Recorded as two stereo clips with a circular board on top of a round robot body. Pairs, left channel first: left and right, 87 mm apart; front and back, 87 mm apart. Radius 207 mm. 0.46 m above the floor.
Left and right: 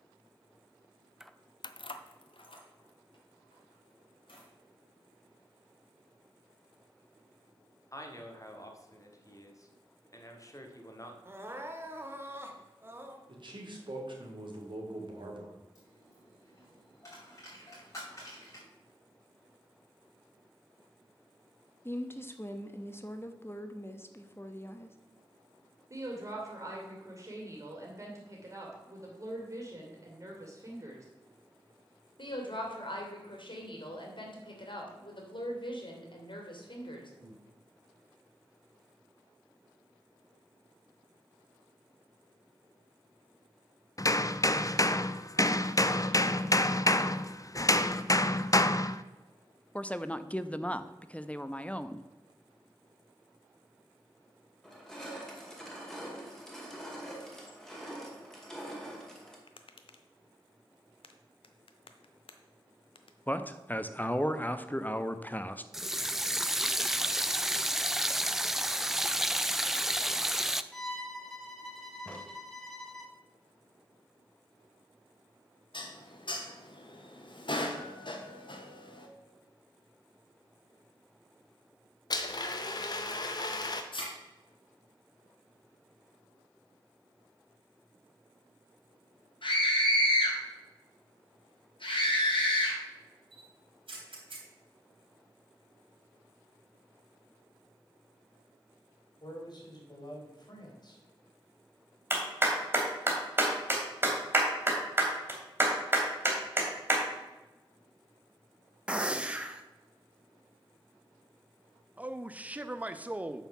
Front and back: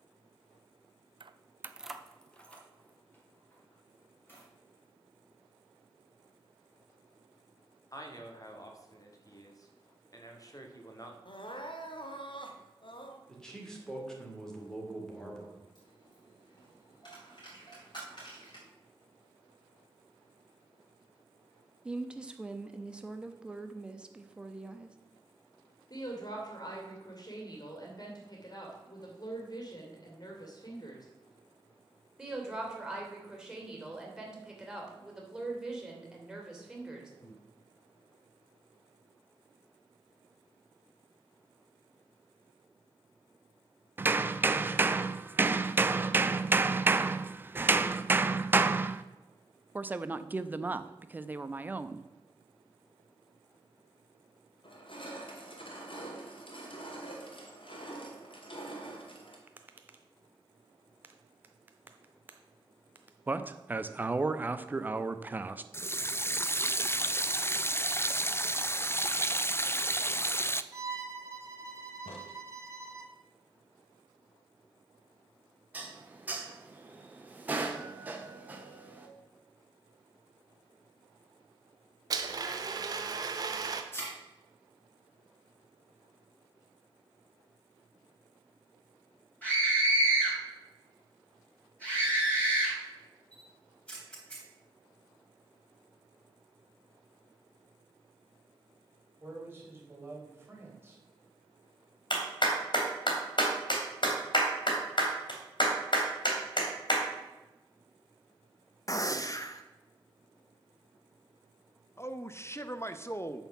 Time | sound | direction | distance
1.2 | keys jangling | 175° right | 0.6 m
7.9 | a man speaking | 40° left | 1.8 m
11.2 | crying | 25° right | 1.0 m
13.3 | a man speaking | 85° right | 2.5 m
15.8 | a dropped coin | 35° left | 5 m
21.9 | a woman speaking | 110° left | 1.1 m
25.9 | a woman speaking | 40° right | 2.5 m
32.2 | a woman speaking | 95° left | 3 m
37.2 | breathing | 55° right | 2 m
44.0 | hammering | 120° left | 0.6 m
49.8 | a woman speaking | 145° left | 0.7 m
54.6 | crushing | 5° left | 2 m
59.5 | tapping | 110° left | 0.5 m
63.3 | a man speaking | 135° left | 0.8 m
65.7 | a running tap | 10° right | 0.6 m
70.7 | a violin | 170° left | 1.5 m
72.0 | a crack | 15° left | 0.7 m
75.7 | dishes clattering | 110° left | 1.3 m
82.1 | a blender | 130° left | 0.6 m
83.9 | a thud | 65° left | 2.5 m
89.4 | a scream | 75° left | 3 m
93.3 | a camera shutter | 80° right | 3.5 m
99.2 | a man speaking | 110° left | 2.5 m
102.1 | a clap | 25° right | 2.5 m
108.9 | a gunshot | 20° right | 1.1 m
112.0 | a man speaking | 30° right | 0.8 m